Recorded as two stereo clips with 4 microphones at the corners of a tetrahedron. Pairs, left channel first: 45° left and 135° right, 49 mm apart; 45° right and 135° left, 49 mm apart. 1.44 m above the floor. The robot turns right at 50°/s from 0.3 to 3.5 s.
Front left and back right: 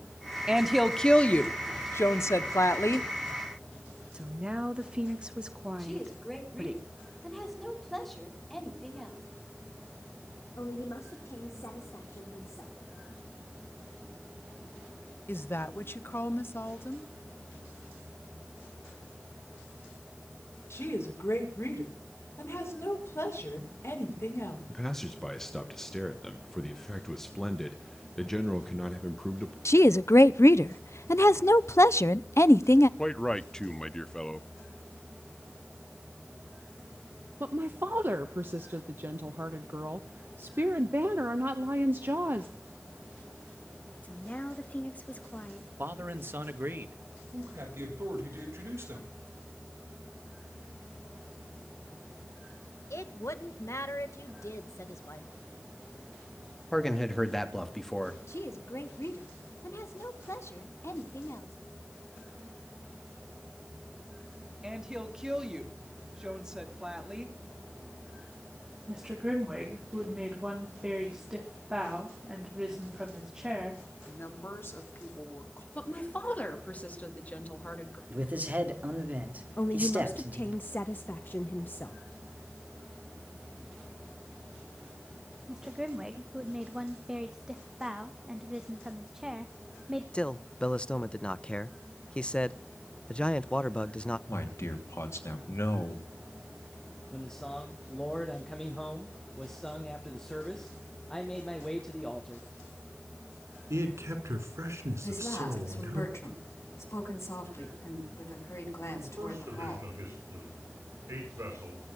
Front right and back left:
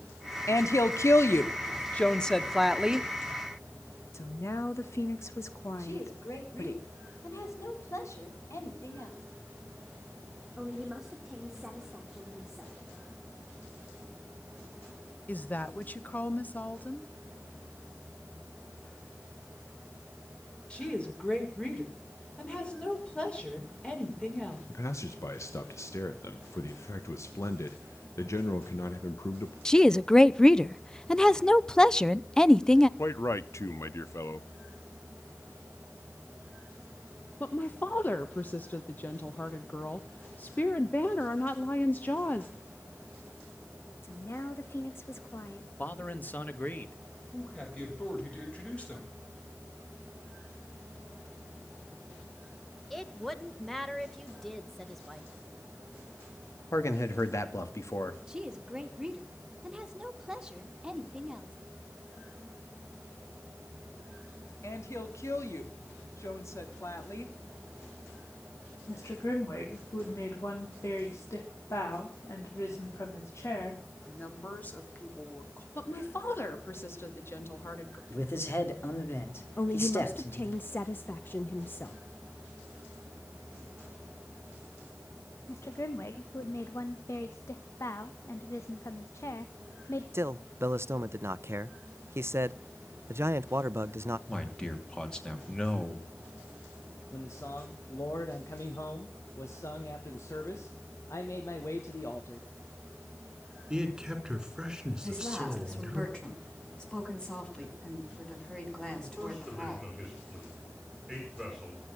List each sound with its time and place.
0.5 s a woman speaking: 60° right, 1.2 m; by 3.1 s 70° left, 1.2 m
4.1 s a woman speaking: 65° right, 2 m
5.8 s a woman speaking: 40° right, 6.5 m
10.6 s a woman speaking: 55° left, 3 m
15.3 s a woman speaking: 10° left, 1.2 m
20.7 s a woman speaking: 25° left, 6 m
24.7 s a man speaking: 35° right, 1.3 m
29.6 s a woman speaking: 30° left, 0.7 m
33.0 s a man speaking: 30° right, 0.8 m
37.4 s a woman speaking: 95° right, 1.0 m
44.0 s a woman speaking: 10° right, 2.5 m
45.8 s a man speaking: 95° right, 1.9 m
47.3 s a man speaking: 110° right, 8.5 m
52.9 s a woman speaking: 40° left, 1.7 m
56.7 s a man speaking: 35° right, 2 m
58.3 s a woman speaking: 60° left, 2.5 m
64.6 s a woman speaking: 60° right, 3 m
68.9 s a woman speaking: 65° right, 4 m
74.1 s a woman speaking: 10° left, 3 m
75.8 s a woman speaking: 10° right, 3 m
78.1 s a man speaking: 80° right, 3 m
79.6 s a woman speaking: straight ahead, 0.8 m
85.5 s a woman speaking: 55° right, 1.2 m
90.1 s a man speaking: 115° left, 0.5 m
94.3 s a man speaking: 30° left, 3 m
97.1 s a man speaking: 30° right, 1.9 m
103.7 s a man speaking: 150° right, 4.5 m
105.0 s a woman speaking: 30° left, 8.5 m
109.0 s a man speaking: 130° right, 7 m